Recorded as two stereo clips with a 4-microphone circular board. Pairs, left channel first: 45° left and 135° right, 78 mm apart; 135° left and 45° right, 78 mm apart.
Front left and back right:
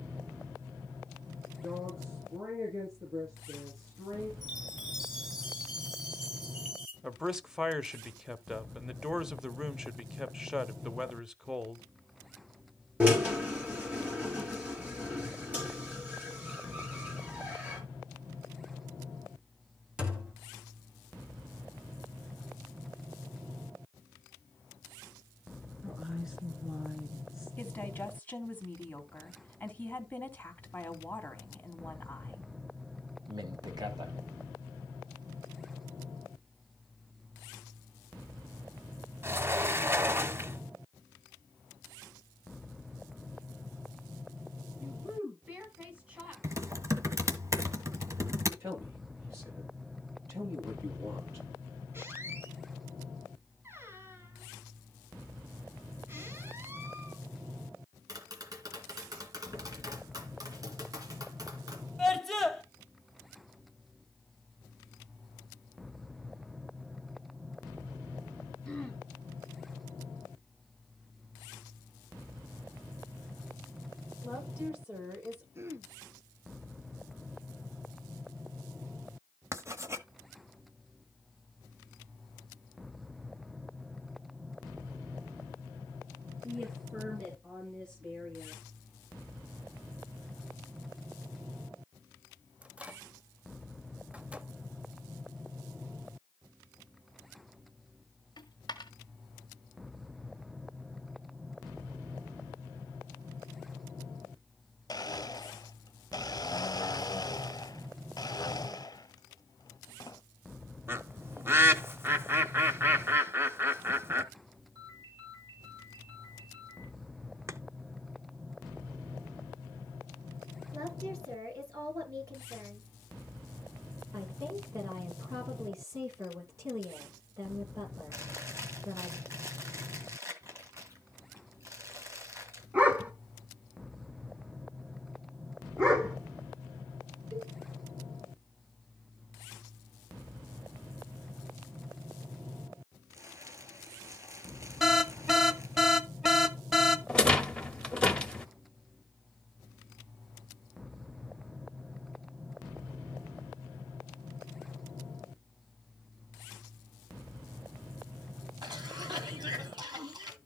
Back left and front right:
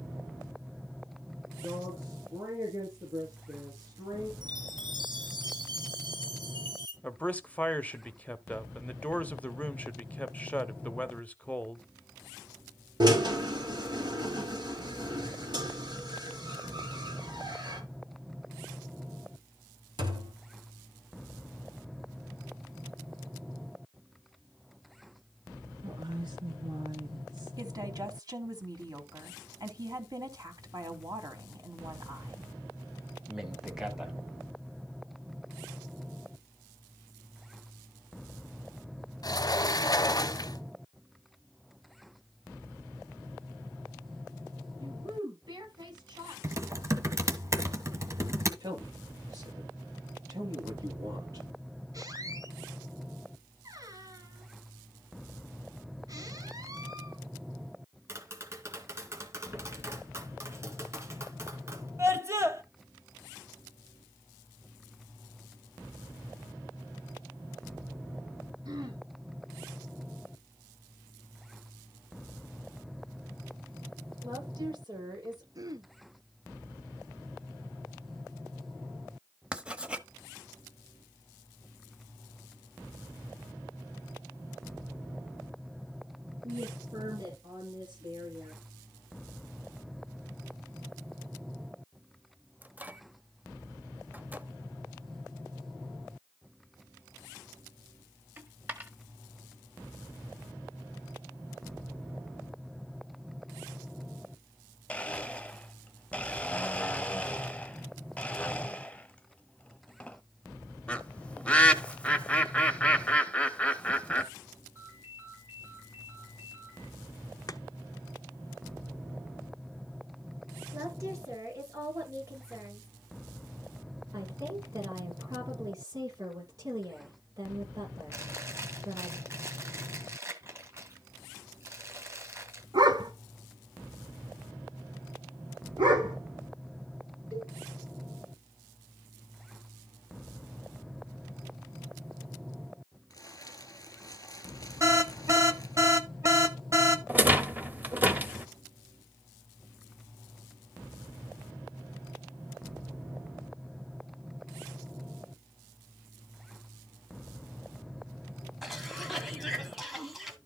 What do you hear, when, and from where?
1.6 s a woman speaking: 90° right, 5.5 m
4.4 s a chime: 60° right, 5 m
7.0 s a man speaking: 150° left, 0.9 m
13.0 s a drill: 65° right, 4.5 m
20.0 s a thud: 55° right, 3 m
25.8 s a woman speaking: 50° right, 4.5 m
27.6 s a woman speaking: 20° right, 2.5 m
33.3 s a man speaking: 130° right, 2.5 m
39.2 s a sliding door: 165° left, 0.5 m
44.8 s a woman speaking: 65° right, 8 m
46.4 s typing on a keyboard: 90° right, 1.4 m
48.6 s a man speaking: 80° right, 8.5 m
51.9 s a squeak: 80° right, 2.0 m
58.1 s tapping: 100° right, 2.5 m
62.0 s a scream: 35° right, 1.6 m
68.7 s throat clearing: 35° right, 2.5 m
74.2 s a woman speaking: 75° right, 9 m
75.5 s throat clearing: 80° right, 0.8 m
79.5 s writing: 115° right, 1.0 m
86.4 s a woman speaking: 70° right, 4.5 m
92.6 s a microwave: 80° right, 0.7 m
98.4 s a dropped coin: 20° left, 1.6 m
104.9 s a blender: 65° left, 0.7 m
110.9 s a bird: 165° right, 0.9 m
114.8 s a ringtone: 95° right, 4.5 m
117.5 s chopping: 175° left, 0.6 m
120.7 s a woman speaking: 95° right, 6.5 m
124.1 s a woman speaking: 85° right, 8.5 m
128.1 s chewing: 95° right, 1.7 m
132.7 s a dog barking: 65° right, 1.4 m
135.8 s a dog barking: 55° right, 5 m
137.3 s a cowbell: 90° right, 6 m
143.1 s crumpling: 175° left, 2 m
144.8 s an alarm: 50° right, 1.2 m
147.1 s a rattle: 15° right, 1.2 m
158.6 s a cough: 135° right, 3 m